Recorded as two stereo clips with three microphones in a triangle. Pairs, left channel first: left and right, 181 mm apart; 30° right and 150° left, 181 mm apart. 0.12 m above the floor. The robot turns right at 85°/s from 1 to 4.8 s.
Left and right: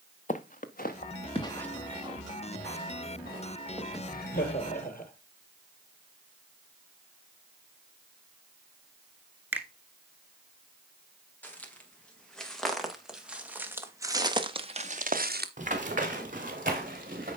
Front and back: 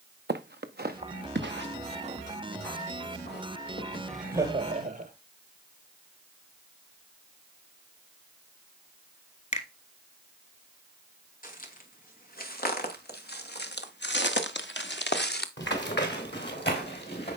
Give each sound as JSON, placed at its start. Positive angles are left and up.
{"t": 0.3, "sound": "footsteps", "azimuth_deg": 135, "distance_m": 0.9}
{"t": 4.1, "sound": "laughter", "azimuth_deg": 55, "distance_m": 2.0}
{"t": 9.5, "sound": "a finger snap", "azimuth_deg": -15, "distance_m": 1.3}
{"t": 11.4, "sound": "footsteps", "azimuth_deg": 10, "distance_m": 3.0}
{"t": 15.6, "sound": "running footsteps", "azimuth_deg": -45, "distance_m": 3.0}